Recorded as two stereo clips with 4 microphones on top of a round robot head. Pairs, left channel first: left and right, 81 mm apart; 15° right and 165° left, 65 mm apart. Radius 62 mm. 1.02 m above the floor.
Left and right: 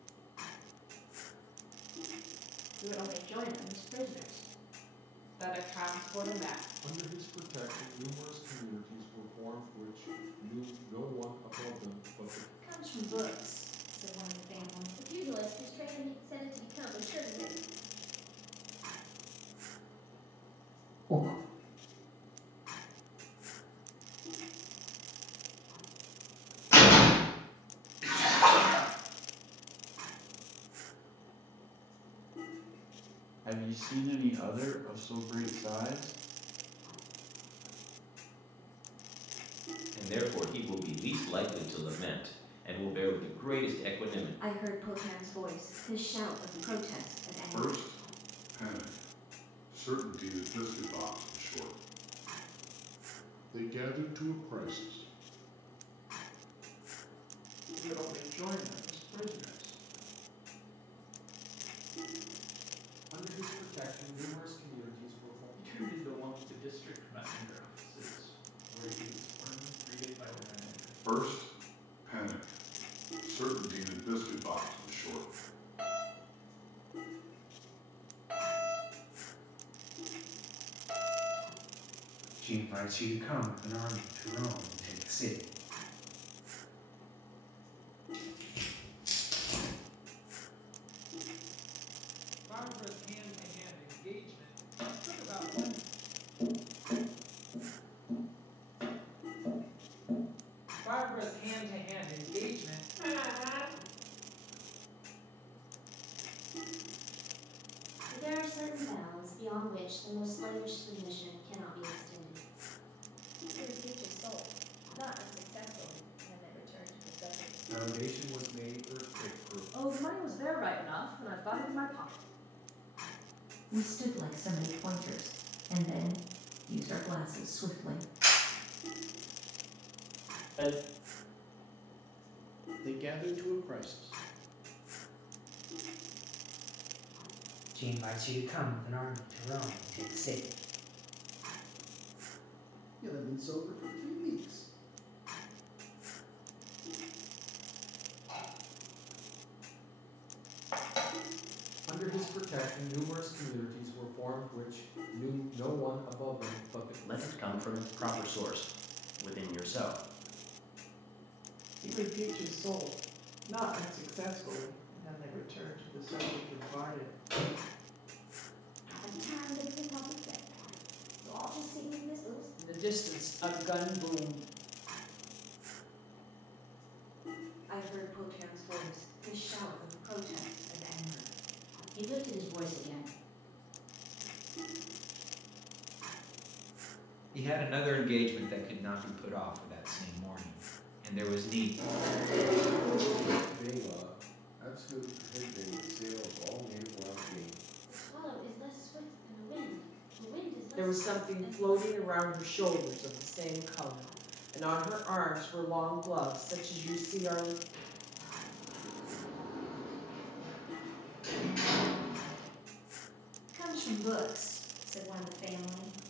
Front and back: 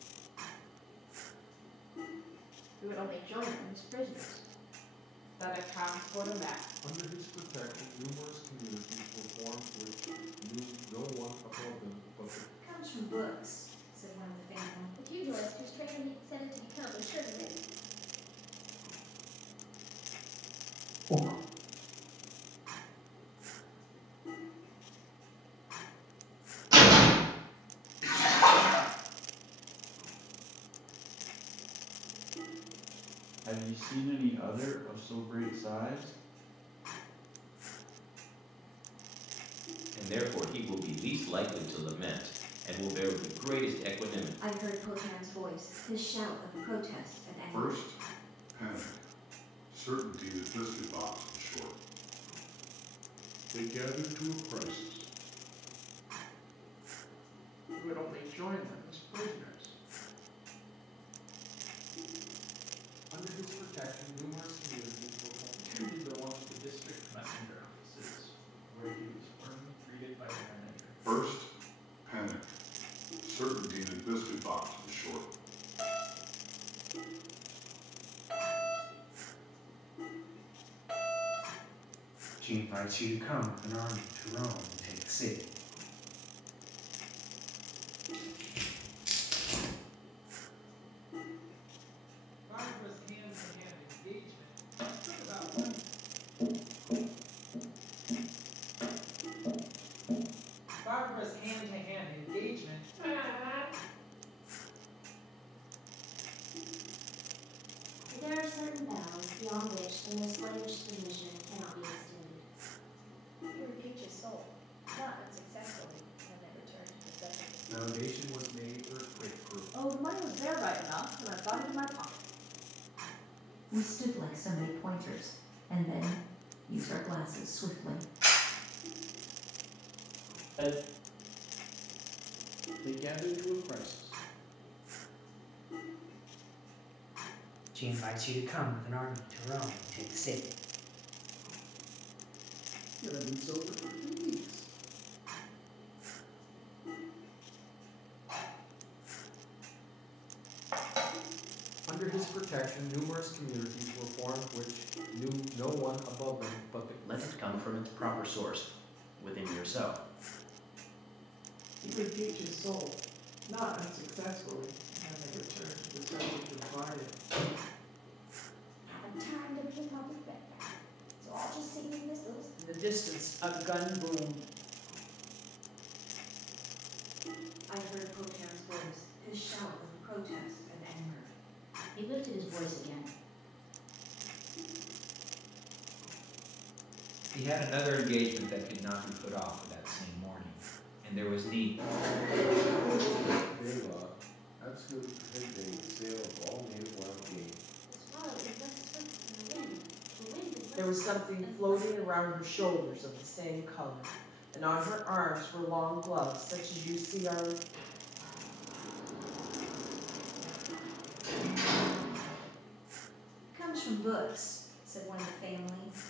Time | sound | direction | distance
2.8 | a woman speaking | 110° left | 1.4 m
5.4 | a woman speaking | 10° left | 0.9 m
6.8 | a man speaking | 60° right | 0.5 m
12.6 | a woman speaking | 175° left | 0.9 m
15.0 | a woman speaking | 35° right | 0.7 m
21.1 | breathing | 105° right | 1.3 m
26.7 | a door slam | 150° left | 0.7 m
28.0 | a splash | straight ahead | 0.6 m
33.5 | a man speaking | 135° right | 0.5 m
40.0 | a man speaking | 130° left | 0.7 m
44.4 | a woman speaking | 160° left | 1.0 m
47.5 | a man speaking | 145° left | 1.1 m
53.5 | a man speaking | 80° right | 0.5 m
57.8 | a woman speaking | 95° left | 1.2 m
63.1 | a man speaking | 120° right | 0.9 m
65.6 | a man speaking | 165° left | 0.9 m
71.0 | a man speaking | 140° left | 1.4 m
75.8 | a doorbell | 125° right | 0.7 m
82.4 | a man speaking | 30° left | 1.0 m
88.1 | tearing paper | 95° left | 0.6 m
92.5 | a woman speaking | 170° left | 0.9 m
94.8 | tapping | 10° right | 1.0 m
100.8 | a woman speaking | 150° left | 1.5 m
103.0 | a squeak | 165° left | 1.5 m
108.1 | a woman speaking | 170° left | 1.6 m
113.5 | a woman speaking | 140° left | 1.3 m
117.6 | a man speaking | 145° right | 1.2 m
119.7 | a woman speaking | 170° right | 1.6 m
123.7 | a woman speaking | 80° right | 0.8 m
128.2 | a camera shutter | 145° right | 1.1 m
130.6 | hammering | 170° left | 1.8 m
132.8 | a man speaking | 5° right | 0.5 m
137.8 | a man speaking | 80° left | 0.9 m
143.0 | a man speaking | 35° right | 0.5 m
148.3 | cutlery clinking | 125° left | 0.5 m
151.9 | a man speaking | 35° left | 0.6 m
157.0 | a man speaking | 125° left | 0.6 m
161.8 | a woman speaking | straight behind | 0.7 m
166.1 | a door slam | straight behind | 1.7 m
168.9 | a woman speaking | 155° left | 1.2 m
172.6 | a woman speaking | 120° left | 0.5 m
177.7 | a woman speaking | 145° left | 1.5 m
182.0 | a man speaking | 30° left | 0.7 m
187.3 | a man speaking | 150° right | 0.6 m
191.8 | chewing | 120° right | 1.0 m
193.5 | a man speaking | 35° right | 0.8 m
197.9 | a woman speaking | 100° right | 1.2 m
200.8 | a woman speaking | straight behind | 1.5 m
207.7 | a sliding door | 160° left | 0.8 m
213.5 | a woman speaking | 165° left | 1.4 m